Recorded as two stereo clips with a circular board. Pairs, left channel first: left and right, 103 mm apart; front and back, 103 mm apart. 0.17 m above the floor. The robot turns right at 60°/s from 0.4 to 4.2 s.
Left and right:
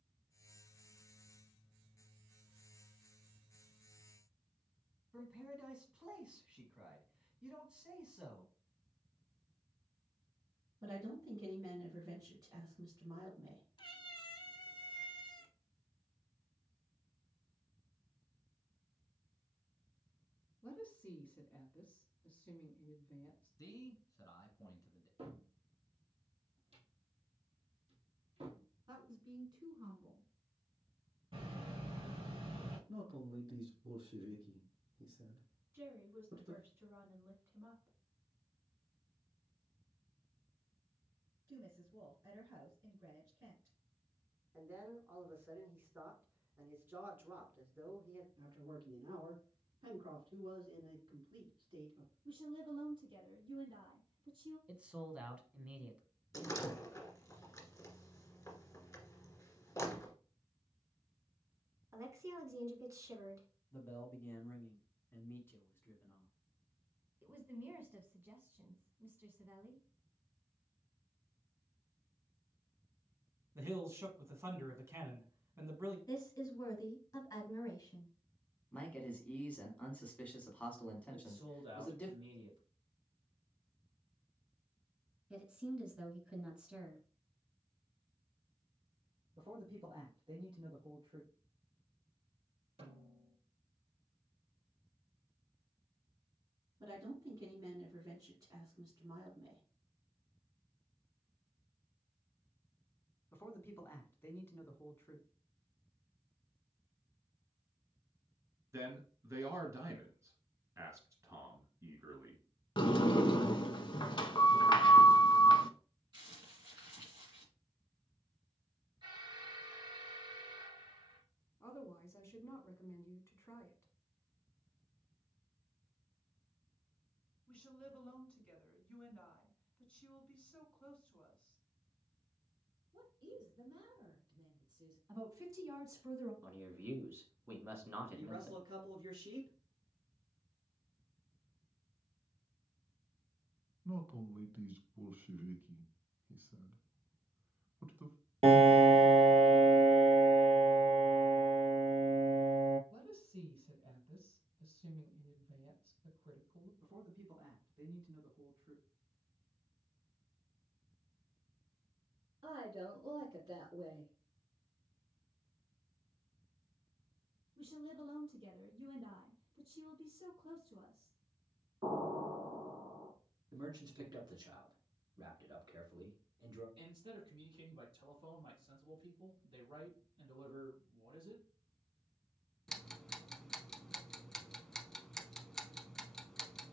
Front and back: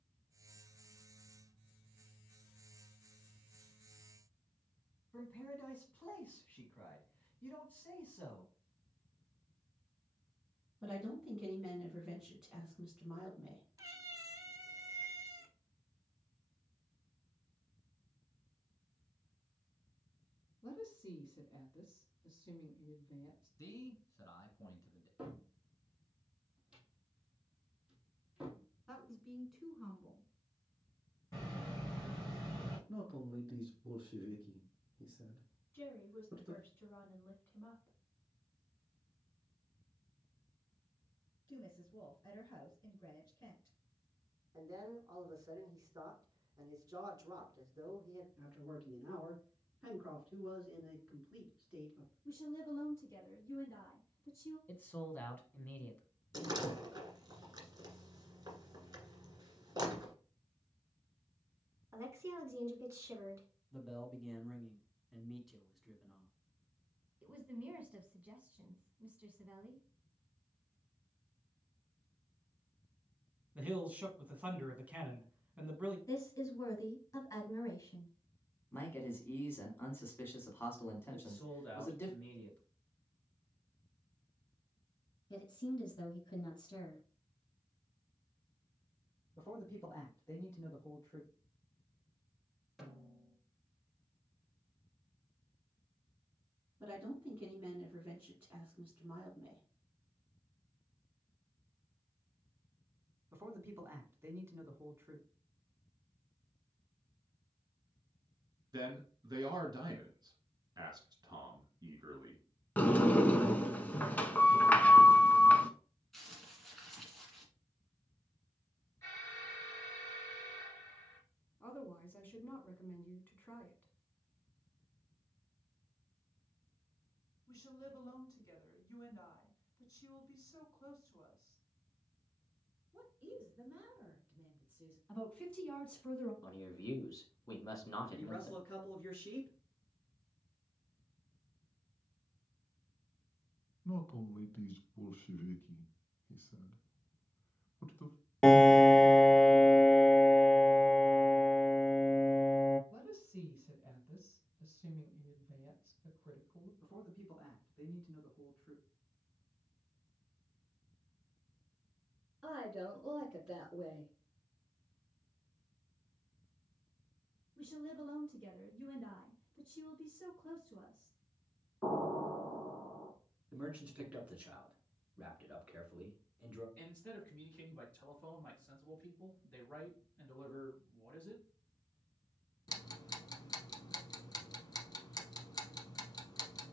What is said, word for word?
From Paradise Place, she cried. You don't say so. But I don't think any man ever ventured to ask Mister Mildmay. Let us see, said Athos, assuming he advanced. See, said I, pointing to the day. That was being too humble. Not only these Bolsheviki, he said. Jerry was the first to run and lift him up. To Missus Wolfe at her house in Greenwich, Kent. And then, all of a sudden, he stopped, and his jaw dropped as though he had... After working an hour, Pencroft, who was in a complete state of... We shall live alone together, you and I, but you... It sold out immediately. Alexey Alexandrovitch shivered. The bell began ringing, and Mitya was driven off. It was the merest of suggestions, Mister Savelli. The hills shook with the thunder of the cannon, and the brilliant... This is worthy of admiration. Mike, at his ease and unsuspicious of hostile intentions, sold out was a diff... immediately. Yet it seemed as though he could not stir. Before the people act, they need to know the whole truth. But I don't think any man ever ventured to ask Mister Mildmay. Before the people act, they need to know the whole truth. Then they are diamonds? Asked Tom eagerly. Otherwise, I should not recommend you to try it. We shall live alone together, you and I, but she will be so close to us. What is the matter? Demanded Susan. About fifty yards further up on your views. We must not admit. You rustle them. A couple of your sheep? Not only these Bolsheviki, he said. What the... Let us see, said Athos, assuming in advance a critical look. Before the people act, they need to know the whole truth. I don't like it that way. We shall live alone together, you and I, but she will be so close to us. The merchants picked up the child, wrapped it up carefully, and drove... Instead of communicating by telephone like sensible people, they write and deliver, what is it?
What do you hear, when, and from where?
5.1 s a man speaking: 30° right, 1.6 m
10.8 s a woman speaking: 100° right, 1.8 m
13.8 s a cat meowing: 130° left, 0.8 m
20.6 s a woman speaking: 30° left, 1.4 m
23.6 s a man speaking: 45° left, 2 m
25.2 s a cupboard door: 100° right, 2 m
28.9 s a woman speaking: 90° right, 1.5 m
31.3 s a bird: 60° right, 3 m
32.9 s a man speaking: 115° right, 2 m
35.7 s a woman speaking: 45° right, 1.8 m
41.5 s a woman speaking: 45° right, 2.5 m
44.5 s a man speaking: 150° right, 1.6 m
48.4 s a man speaking: 100° right, 2.5 m
52.2 s a woman speaking: 55° right, 3 m
54.7 s a man speaking: 35° right, 1.0 m
56.3 s a door slam: 145° left, 1.8 m
61.9 s a woman speaking: 130° right, 1.5 m
63.7 s a man speaking: 95° left, 1.2 m
67.2 s a woman speaking: 125° right, 1.2 m
73.5 s a man speaking: 120° right, 1.4 m
76.1 s a woman speaking: 40° left, 2 m
78.7 s a man speaking: 30° left, 1.7 m
81.1 s a man speaking: 75° right, 2.5 m
85.3 s a woman speaking: 15° right, 1.9 m
89.4 s a man speaking: 60° right, 2.5 m
92.8 s a snare drum: 95° right, 2 m
96.8 s a woman speaking: 115° right, 1.9 m
103.3 s a man speaking: 140° left, 1.2 m
108.7 s a man speaking: 145° right, 1.8 m
112.8 s a sliding door: 70° left, 0.5 m
116.1 s crumpling: 85° right, 2 m
119.0 s an alarm: 60° right, 3.5 m
121.6 s a woman speaking: 55° left, 1.2 m
127.5 s a woman speaking: 15° left, 1.9 m
132.9 s a woman speaking: 110° right, 2.5 m
135.1 s a woman speaking: 70° right, 1.9 m
136.4 s a man speaking: 35° right, 1.3 m
138.1 s a man speaking: 60° right, 3 m
143.8 s a man speaking: 40° right, 1.1 m
148.4 s a piano: 80° right, 0.5 m
152.9 s a woman speaking: 105° right, 3.5 m
156.8 s a man speaking: 75° right, 1.9 m
162.4 s a woman speaking: 100° right, 2.5 m
167.6 s a woman speaking: 75° right, 2.5 m
171.8 s an explosion: 70° right, 2.5 m
173.5 s a man speaking: 105° right, 2 m
176.8 s a man speaking: 75° right, 3.5 m
182.7 s ticking: 5° left, 0.6 m